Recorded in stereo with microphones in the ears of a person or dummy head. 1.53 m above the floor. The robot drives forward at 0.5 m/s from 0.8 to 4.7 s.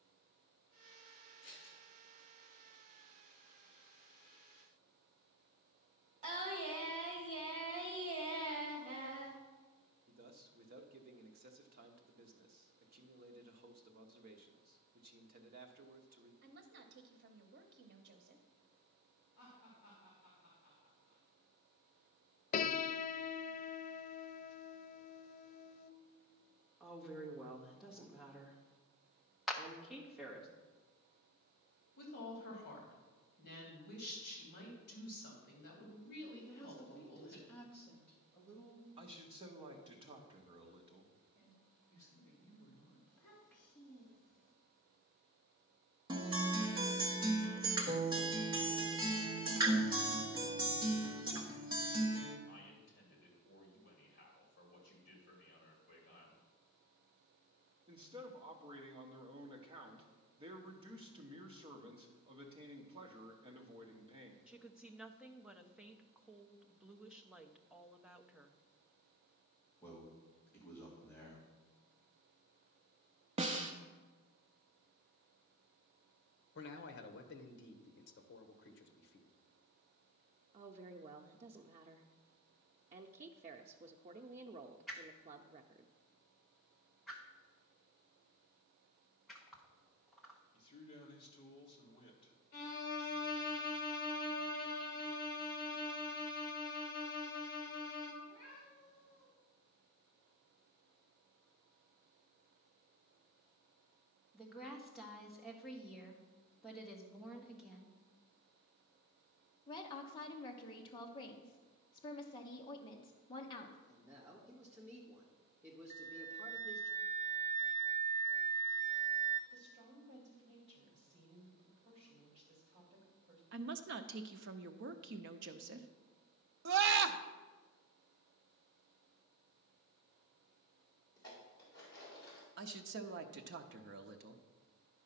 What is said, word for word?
Oh yeah, yeah, yeah. He thus, without giving an excessive time to the business, accumulated a host of observations, which he intended afterwards to re- I must not take you from your work, you know, Joseph. Oh, very well. It doesn't matter. And Kate Ferris. With all her heart, Nan wished she might do something that would really It was help the the Polish wind. accent. A little. I should so like to talk to her a little. You said maybe or not. Puppy. I intended it for you anyhow, for what you did for me on Earthquake Island. Instead of operating on their own account, they are reduced to mere servants of attaining pleasure and avoiding pain. She could see nothing but a faint, cold, bluish light all about her. Well, it was up there. For now I had a weapon indeed against the horrible creatures we feared. Oh, very well. It doesn't matter. And Kate Ferris was accordingly enrolled in the club record. He threw down his tools and went. The grass dies every year, but it is born again. Red oxide of mercury, twelve grains. Spermaceti ointment, one ounce. And now he was to meet one. It was to be a part of his... The strong bent of nature is seen in the proportion which this topic of person... I must not take you from your work, you know, Joseph. Ah! I should so like to talk to her a little.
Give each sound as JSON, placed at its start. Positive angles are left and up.
{"t": 1.4, "sound": "scissors", "side_deg": 70, "distance_m": 5.0}
{"t": 6.2, "sound": "singing", "side_deg": -35, "distance_m": 2.5}
{"t": 10.1, "sound": "a man speaking", "side_deg": -45, "distance_m": 0.9}
{"t": 16.4, "sound": "a woman speaking", "side_deg": -60, "distance_m": 0.8}
{"t": 19.4, "sound": "laughter", "side_deg": 55, "distance_m": 2.5}
{"t": 22.5, "sound": "a piano", "side_deg": 40, "distance_m": 0.5}
{"t": 26.8, "sound": "a woman speaking", "side_deg": 5, "distance_m": 1.7}
{"t": 29.5, "sound": "a clap", "side_deg": 5, "distance_m": 0.7}
{"t": 32.0, "sound": "a woman speaking", "side_deg": 55, "distance_m": 2.5}
{"t": 36.5, "sound": "a woman speaking", "side_deg": 15, "distance_m": 2.0}
{"t": 39.0, "sound": "a man speaking", "side_deg": -25, "distance_m": 1.3}
{"t": 41.4, "sound": "a woman speaking", "side_deg": 20, "distance_m": 4.0}
{"t": 43.1, "sound": "a child speaking", "side_deg": 10, "distance_m": 1.9}
{"t": 46.1, "sound": "a guitar", "side_deg": -20, "distance_m": 1.0}
{"t": 52.5, "sound": "a man speaking", "side_deg": 50, "distance_m": 2.5}
{"t": 57.9, "sound": "a man speaking", "side_deg": -20, "distance_m": 1.3}
{"t": 64.5, "sound": "a woman speaking", "side_deg": 0, "distance_m": 0.6}
{"t": 69.8, "sound": "a man speaking", "side_deg": 20, "distance_m": 1.6}
{"t": 73.4, "sound": "a snare drum", "side_deg": -25, "distance_m": 0.7}
{"t": 76.5, "sound": "a man speaking", "side_deg": 65, "distance_m": 1.1}
{"t": 80.5, "sound": "a woman speaking", "side_deg": -45, "distance_m": 0.5}
{"t": 84.9, "sound": "a whoosh", "side_deg": 5, "distance_m": 1.0}
{"t": 90.5, "sound": "a man speaking", "side_deg": 35, "distance_m": 1.5}
{"t": 92.5, "sound": "a violin", "side_deg": 55, "distance_m": 1.4}
{"t": 98.2, "sound": "a cat meowing", "side_deg": 45, "distance_m": 4.0}
{"t": 104.3, "sound": "a woman speaking", "side_deg": 5, "distance_m": 1.5}
{"t": 109.7, "sound": "a woman speaking", "side_deg": 30, "distance_m": 0.8}
{"t": 113.9, "sound": "a man speaking", "side_deg": -5, "distance_m": 1.6}
{"t": 115.9, "sound": "a flute", "side_deg": -40, "distance_m": 0.5}
{"t": 119.5, "sound": "a woman speaking", "side_deg": -30, "distance_m": 2.5}
{"t": 123.5, "sound": "a woman speaking", "side_deg": -55, "distance_m": 0.6}
{"t": 126.7, "sound": "a scream", "side_deg": -75, "distance_m": 0.5}
{"t": 131.2, "sound": "dishes clattering", "side_deg": 25, "distance_m": 3.0}
{"t": 132.6, "sound": "a man speaking", "side_deg": -55, "distance_m": 0.7}